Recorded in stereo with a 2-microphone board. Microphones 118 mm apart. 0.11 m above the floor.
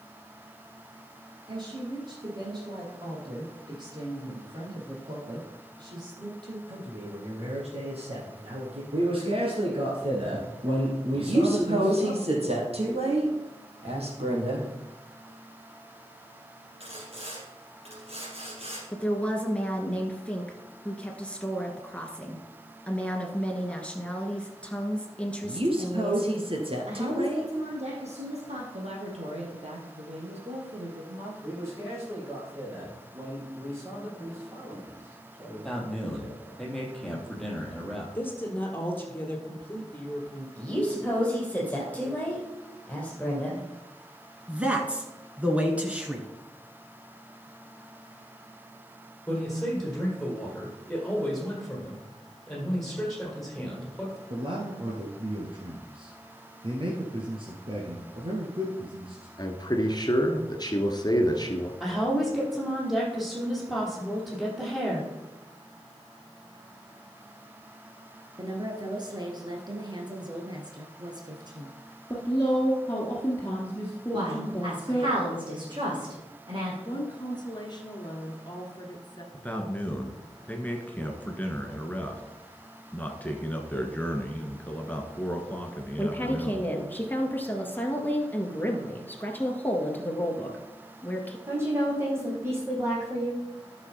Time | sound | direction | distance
1.5 | a woman speaking | 40° right (ahead or behind) | 4.5 m
6.7 | a man speaking | 60° right (ahead or behind) | 4 m
8.9 | a man speaking | 50° right (ahead or behind) | 2.5 m
11.1 | a woman speaking | 60° right (ahead or behind) | 3.5 m
16.8 | sawing | 55° right (ahead or behind) | 3.5 m
18.9 | a woman speaking | 10° left (ahead or behind) | 1.6 m
25.4 | a woman speaking | 50° right (ahead or behind) | 1.9 m
26.9 | a woman speaking | 70° right (ahead or behind) | 3.5 m
28.7 | a woman speaking | 65° right (ahead or behind) | 3 m
31.4 | a man speaking | 25° right (ahead or behind) | 6 m
35.5 | a man speaking | 5° left (ahead or behind) | 3 m
38.1 | a woman speaking | 15° left (ahead or behind) | 2.5 m
40.6 | a woman speaking | 10° left (ahead or behind) | 3.5 m
44.5 | a man speaking | 10° right (ahead or behind) | 1.6 m
49.3 | a man speaking | 5° left (ahead or behind) | 4.5 m
54.3 | a man speaking | 50° right (ahead or behind) | 1.9 m
59.4 | a man speaking | 35° left (ahead or behind) | 1.6 m
61.8 | a woman speaking | centre (ahead or behind) | 4.5 m
68.4 | a woman speaking | 35° right (ahead or behind) | 1.8 m
72.1 | a woman speaking | 25° left (ahead or behind) | 1.9 m
74.1 | a woman speaking | 40° right (ahead or behind) | 5.5 m
76.8 | a woman speaking | 40° left (ahead or behind) | 1.6 m
79.3 | a man speaking | 15° left (ahead or behind) | 1.5 m
86.0 | a woman speaking | 15° left (ahead or behind) | 1.8 m
91.5 | a woman speaking | 20° right (ahead or behind) | 4.5 m